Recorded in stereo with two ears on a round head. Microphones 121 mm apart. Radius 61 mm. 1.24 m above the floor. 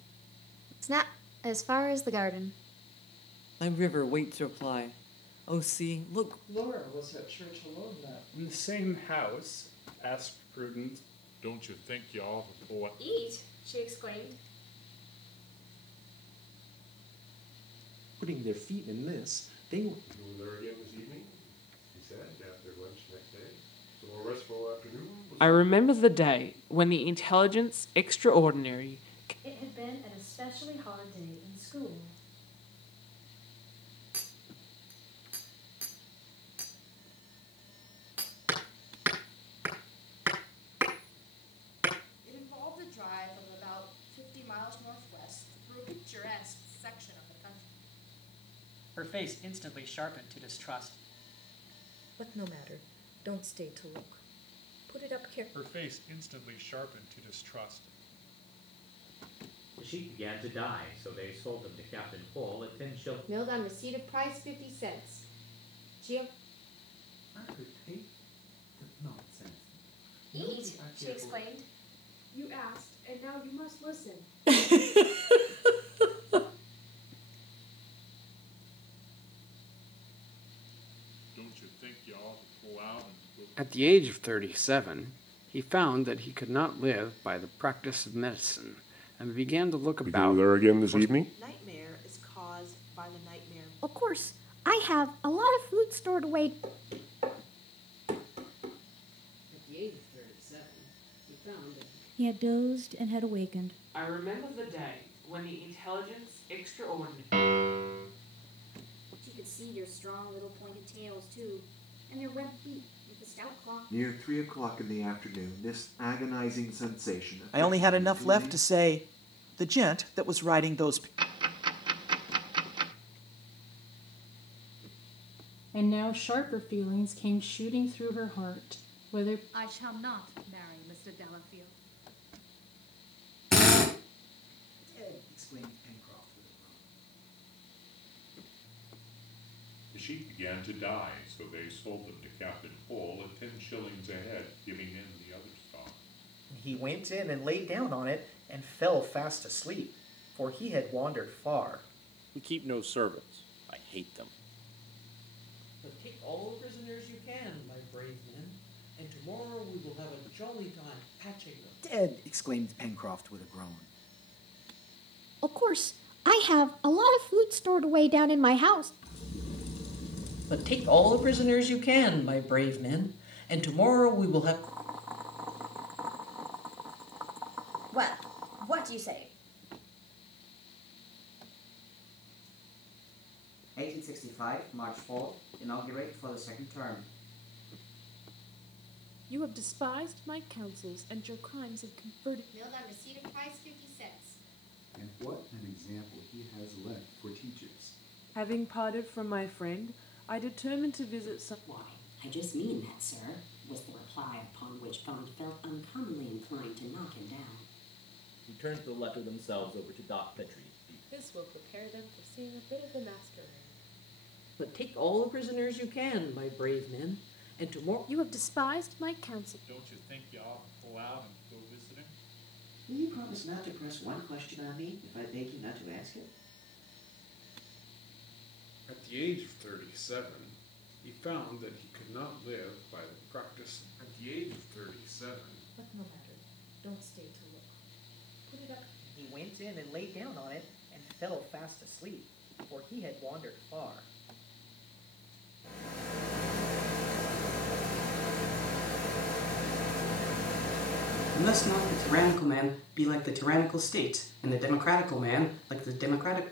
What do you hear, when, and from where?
0.8 s a woman speaking: 20° right (ahead or behind), 0.7 m
3.6 s a man speaking: 45° left (ahead or behind), 0.7 m
6.5 s a woman speaking: 35° left (ahead or behind), 9 m
8.3 s a man speaking: 60° left (ahead or behind), 1.8 m
11.4 s a man speaking: 65° left (ahead or behind), 1.6 m
13.0 s a woman speaking: 40° left (ahead or behind), 4.5 m
18.2 s a man speaking: 65° right (ahead or behind), 1.5 m
20.1 s a man speaking: 15° left (ahead or behind), 10 m
25.4 s a woman speaking: 35° left (ahead or behind), 0.5 m
29.4 s a woman speaking: 15° right (ahead or behind), 3 m
34.1 s a clink: 15° right (ahead or behind), 2 m
38.5 s hammering: 15° right (ahead or behind), 7.5 m
42.2 s a woman speaking: 65° left (ahead or behind), 3.5 m
49.0 s a man speaking: 5° left (ahead or behind), 2.5 m
52.2 s a woman speaking: 65° right (ahead or behind), 1.3 m
55.5 s a man speaking: 70° right (ahead or behind), 1.7 m
59.8 s a man speaking: 5° right (ahead or behind), 4.5 m
63.3 s a woman speaking: 50° right (ahead or behind), 1.6 m
67.3 s a man speaking: 20° left (ahead or behind), 10 m
70.3 s a woman speaking: 25° right (ahead or behind), 4 m
72.3 s a woman speaking: 30° left (ahead or behind), 9.5 m
74.5 s a giggle: 40° right (ahead or behind), 1.1 m
81.3 s a man speaking: 60° left (ahead or behind), 3 m
83.6 s a man speaking: 10° right (ahead or behind), 0.5 m
90.0 s a man speaking: 20° right (ahead or behind), 0.5 m
91.3 s a woman speaking: 5° right (ahead or behind), 4 m
93.8 s a woman speaking: 15° right (ahead or behind), 0.6 m
96.6 s knocking: 50° right (ahead or behind), 2.5 m
99.5 s a man speaking: 70° right (ahead or behind), 6.5 m
102.2 s a woman speaking: 60° right (ahead or behind), 0.6 m
103.9 s a woman speaking: 10° right (ahead or behind), 9 m
107.3 s a piano: 65° right (ahead or behind), 3.5 m
109.2 s a woman speaking: 70° right (ahead or behind), 8.5 m
113.9 s a man speaking: 10° left (ahead or behind), 2.5 m
117.5 s a man speaking: 25° right (ahead or behind), 0.6 m
121.2 s ticking: 35° right (ahead or behind), 0.7 m
125.7 s a woman speaking: 30° left (ahead or behind), 1.0 m
129.5 s a woman speaking: 75° right (ahead or behind), 1.5 m
133.5 s a drill: 5° left (ahead or behind), 9 m
134.9 s a man speaking: 25° left (ahead or behind), 7.5 m
139.9 s a man speaking: 45° left (ahead or behind), 6.5 m
146.5 s a man speaking: 20° right (ahead or behind), 2.5 m
152.3 s a man speaking: 45° right (ahead or behind), 0.6 m
155.8 s a woman speaking: 35° left (ahead or behind), 6.5 m
161.8 s a man speaking: 15° left (ahead or behind), 0.9 m
165.4 s a woman speaking: 35° right (ahead or behind), 0.5 m
169.0 s a crack: 55° left (ahead or behind), 7 m
170.5 s a woman speaking: 70° left (ahead or behind), 2.5 m
174.6 s boiling: 15° right (ahead or behind), 1.0 m
177.9 s a woman speaking: 30° right (ahead or behind), 2.5 m
183.8 s a man speaking: 25° left (ahead or behind), 6 m
189.3 s a woman speaking: 30° right (ahead or behind), 0.9 m
192.5 s a woman speaking: 65° right (ahead or behind), 4.5 m
195.0 s a man speaking: 15° left (ahead or behind), 7 m
198.3 s a woman speaking: 15° left (ahead or behind), 0.7 m
201.7 s a woman speaking: 45° left (ahead or behind), 6.5 m
208.5 s a man speaking: 65° left (ahead or behind), 2 m
211.1 s a woman speaking: 55° right (ahead or behind), 2 m
214.6 s a woman speaking: 70° left (ahead or behind), 1.3 m
218.1 s a woman speaking: 25° left (ahead or behind), 0.9 m
219.7 s a man speaking: 70° right (ahead or behind), 4.5 m
222.9 s a man speaking: 55° right (ahead or behind), 6.5 m
228.9 s a man speaking: 35° left (ahead or behind), 5 m
234.0 s a man speaking: 20° left (ahead or behind), 6 m
235.8 s a woman speaking: 50° right (ahead or behind), 5 m
239.0 s a man speaking: 15° right (ahead or behind), 4 m
245.6 s a rattle: 10° left (ahead or behind), 7 m
251.3 s a man speaking: 30° left (ahead or behind), 6.5 m